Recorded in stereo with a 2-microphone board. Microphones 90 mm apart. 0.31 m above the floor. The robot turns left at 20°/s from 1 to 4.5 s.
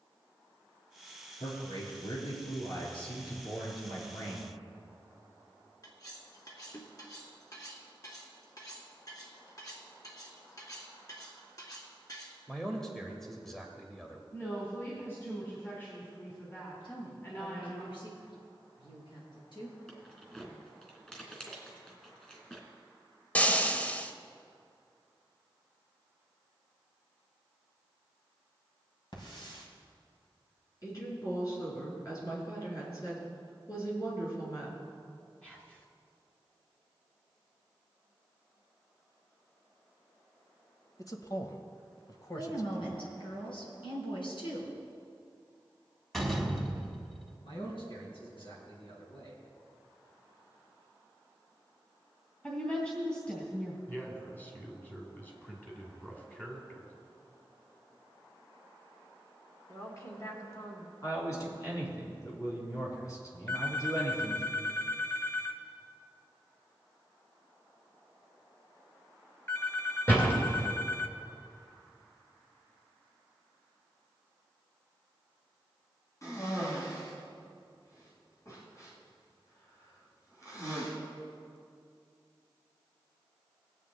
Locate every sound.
1.4 s a man speaking: 105° left, 5 m; by 4.5 s 45° left, 5 m
5.8 s cutlery clinking: 45° left (ahead or behind), 2 m
12.5 s a man speaking: 5° left (ahead or behind), 1.3 m
14.3 s a woman speaking: 25° left (ahead or behind), 3 m
16.8 s a woman speaking: 60° left (ahead or behind), 5 m
19.9 s keys jangling: 10° left (ahead or behind), 3 m
23.4 s frying: 20° left (ahead or behind), 0.7 m
29.1 s a hiss: 55° left (ahead or behind), 2.5 m
30.8 s a woman speaking: 45° left (ahead or behind), 4.5 m
35.4 s whispering: 15° left (ahead or behind), 2.5 m
41.0 s a man speaking: 45° left (ahead or behind), 1.1 m
42.4 s a woman speaking: 70° left (ahead or behind), 3.5 m
46.1 s a door slam: 5° left (ahead or behind), 1.5 m
47.4 s a man speaking: 70° left (ahead or behind), 4.5 m
52.4 s a woman speaking: 15° left (ahead or behind), 2 m
53.9 s a man speaking: 20° left (ahead or behind), 2.5 m
59.7 s a woman speaking: 35° left (ahead or behind), 2.5 m
61.0 s a man speaking: 40° left (ahead or behind), 3.5 m
63.5 s a phone ringing: 30° left (ahead or behind), 1.1 m
70.1 s a door slam: 20° left (ahead or behind), 2.5 m
76.2 s a cough: 40° left (ahead or behind), 2 m